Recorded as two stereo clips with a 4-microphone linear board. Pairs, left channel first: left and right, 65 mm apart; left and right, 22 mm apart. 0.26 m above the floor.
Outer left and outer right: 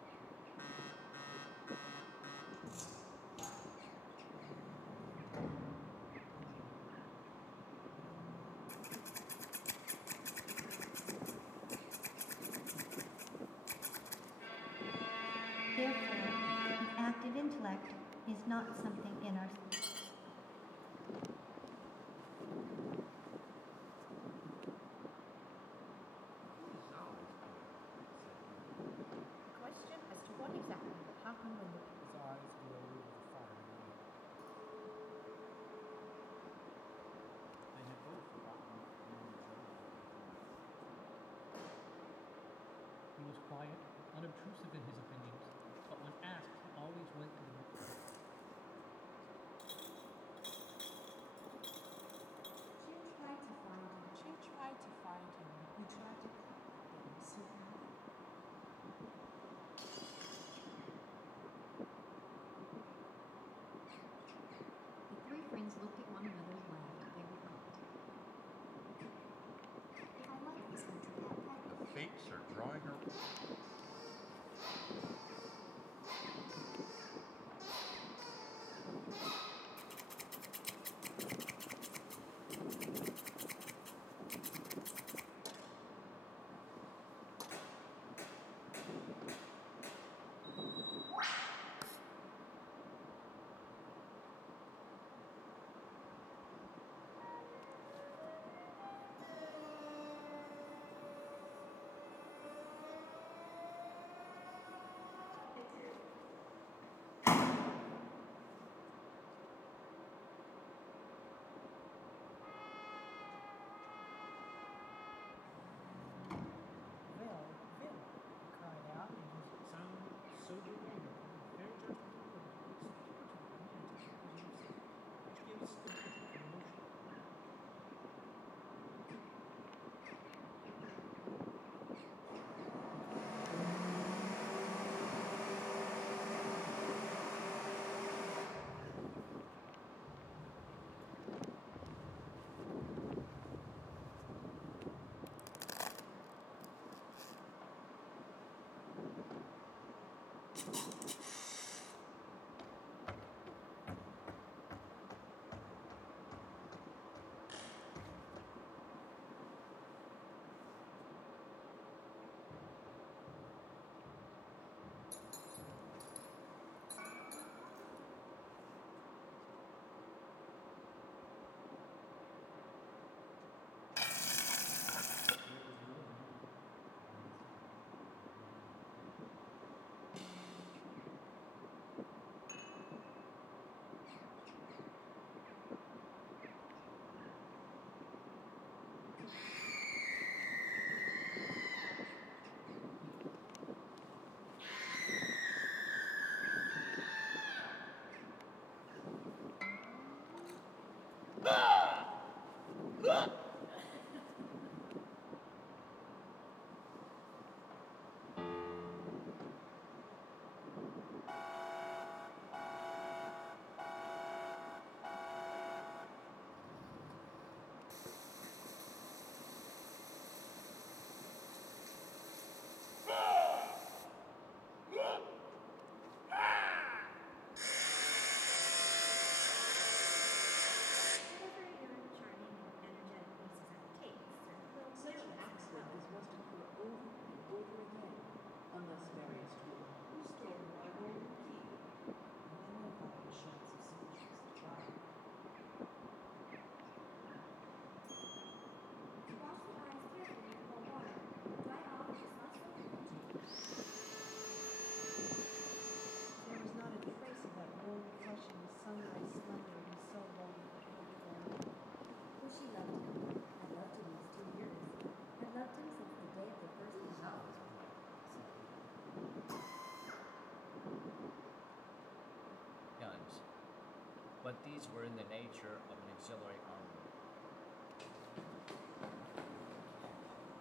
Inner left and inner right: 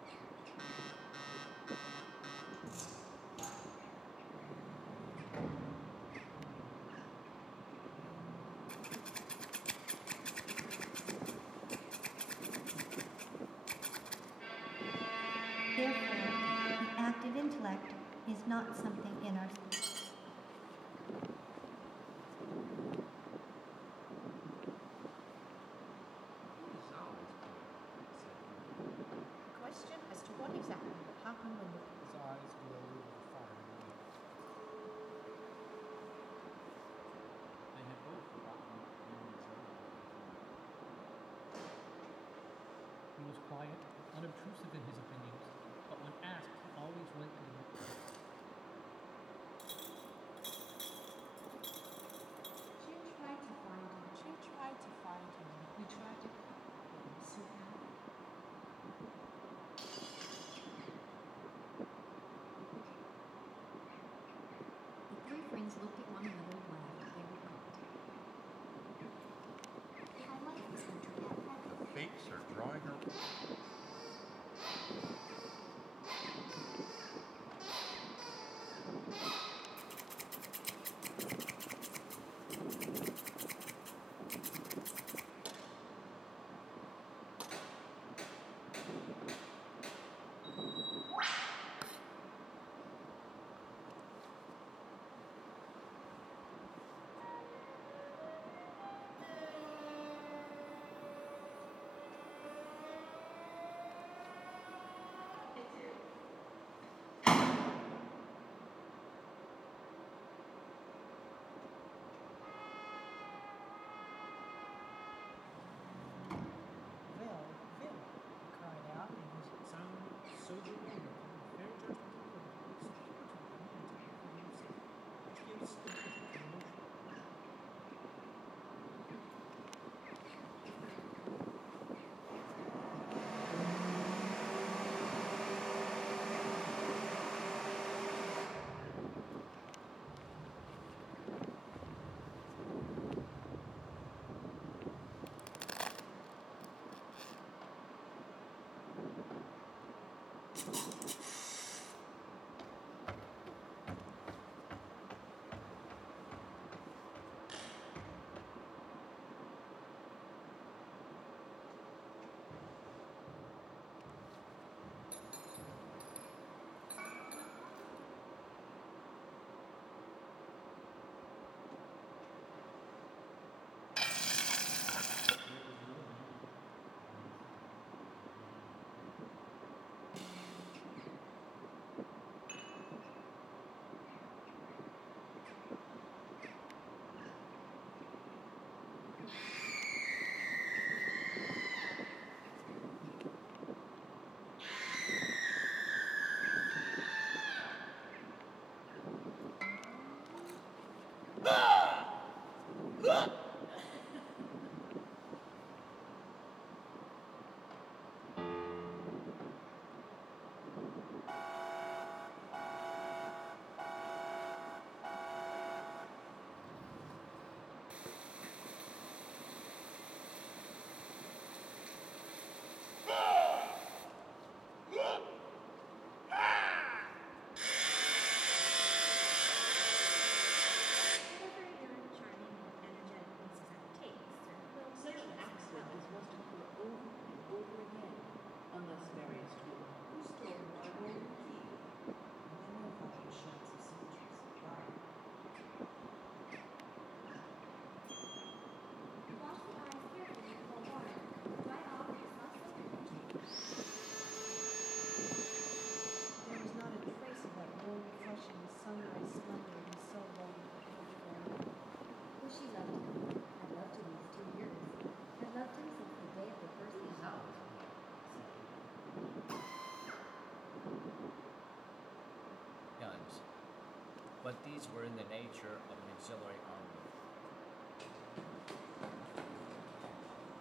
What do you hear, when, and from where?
0.6 s an alarm: 35° left (ahead or behind), 2.5 m
2.5 s a cupboard door: 5° right (ahead or behind), 5.5 m
4.3 s a sliding door: 65° left (ahead or behind), 5 m
8.7 s scissors: 45° left (ahead or behind), 1.0 m
14.4 s a violin: 35° left (ahead or behind), 6.5 m
15.8 s a woman speaking: 15° left (ahead or behind), 1.4 m
19.7 s dishes clattering: 20° right (ahead or behind), 0.6 m
26.6 s a woman speaking: 20° right (ahead or behind), 3 m
29.5 s a woman speaking: 25° right (ahead or behind), 1.5 m
32.0 s a man speaking: 35° right (ahead or behind), 1.3 m
34.4 s a clink: 70° right (ahead or behind), 9.5 m
37.7 s a man speaking: 35° left (ahead or behind), 1.4 m
41.5 s a pop: 25° left (ahead or behind), 8 m
43.2 s a man speaking: 15° left (ahead or behind), 1.2 m
47.7 s a zipper: 45° left (ahead or behind), 1.7 m
49.6 s a clink: 15° left (ahead or behind), 1.9 m
52.8 s a woman speaking: 45° left (ahead or behind), 5 m
54.1 s a woman speaking: 5° right (ahead or behind), 1.9 m
55.8 s a woman speaking: 50° left (ahead or behind), 4.5 m
59.8 s breaking glass: 30° left (ahead or behind), 6.5 m
65.1 s a woman speaking: 10° right (ahead or behind), 2.5 m
70.2 s a woman speaking: 45° left (ahead or behind), 2.5 m
71.7 s a man speaking: 10° left (ahead or behind), 1.3 m
73.1 s a squeak: 45° right (ahead or behind), 7.5 m
79.8 s scissors: 5° left (ahead or behind), 0.8 m
85.5 s a drawer: 70° right (ahead or behind), 4.5 m
87.5 s a gunshot: 40° left (ahead or behind), 4.5 m
90.4 s a bird: 60° right (ahead or behind), 9.5 m
91.8 s writing: 65° right (ahead or behind), 0.8 m
97.2 s a flute: 30° right (ahead or behind), 2.5 m
99.2 s a shout: 70° right (ahead or behind), 3 m
105.6 s a door slam: 45° left (ahead or behind), 1.6 m
112.4 s a trumpet: 5° left (ahead or behind), 1.5 m
115.5 s a sliding door: 5° left (ahead or behind), 2 m
117.1 s a man speaking: 30° left (ahead or behind), 1.6 m
119.6 s a man speaking: 15° right (ahead or behind), 4 m
125.9 s dishes clattering: 65° left (ahead or behind), 5.5 m
132.2 s a blender: 40° left (ahead or behind), 7.5 m
138.6 s an explosion: 20° left (ahead or behind), 6.5 m
145.3 s a crack: 50° left (ahead or behind), 0.6 m
150.6 s a camera shutter: 5° left (ahead or behind), 1.3 m
152.6 s running footsteps: 5° right (ahead or behind), 2 m; by 158.5 s 75° left (ahead or behind), 4.5 m
157.5 s a camera shutter: 30° right (ahead or behind), 9.5 m
162.5 s footsteps: centre (ahead or behind), 8 m
165.1 s cutlery clinking: 70° right (ahead or behind), 2 m
167.0 s a bell: 45° right (ahead or behind), 4.5 m
174.0 s frying: 45° left (ahead or behind), 1.0 m
175.5 s a man speaking: 50° left (ahead or behind), 3.5 m
180.1 s a snare drum: 10° right (ahead or behind), 1.6 m
182.5 s dishes clattering: 60° right (ahead or behind), 4.5 m
189.3 s a scream: 65° left (ahead or behind), 8.5 m
194.6 s a scream: 25° right (ahead or behind), 9 m
199.6 s a bell: 5° left (ahead or behind), 1.6 m
201.4 s a scream: 15° right (ahead or behind), 1.0 m
203.7 s a giggle: 25° right (ahead or behind), 4.5 m
208.4 s a piano: 10° right (ahead or behind), 4 m
211.3 s a buzzer: 5° right (ahead or behind), 0.8 m
216.5 s a drawer: 75° left (ahead or behind), 4 m
217.9 s frying: 65° right (ahead or behind), 1.5 m
223.1 s a scream: 30° right (ahead or behind), 1.4 m
227.6 s hammering: 50° right (ahead or behind), 1.7 m
231.3 s a woman speaking: 30° right (ahead or behind), 5 m
234.9 s a woman speaking: 50° right (ahead or behind), 4.5 m
240.0 s a woman speaking: 20° right (ahead or behind), 8 m
248.0 s a sliding door: 75° left (ahead or behind), 5.5 m
249.4 s a woman speaking: 35° right (ahead or behind), 4 m
253.4 s sawing: 20° right (ahead or behind), 9.5 m
256.4 s a woman speaking: 15° left (ahead or behind), 1.5 m
262.4 s a woman speaking: 45° left (ahead or behind), 4 m
266.9 s a woman speaking: 65° right (ahead or behind), 3 m
269.5 s a drill: 60° left (ahead or behind), 3 m
273.0 s a man speaking: 10° right (ahead or behind), 1.1 m
278.0 s running footsteps: 5° right (ahead or behind), 3 m; by 280.6 s 25° right (ahead or behind), 7 m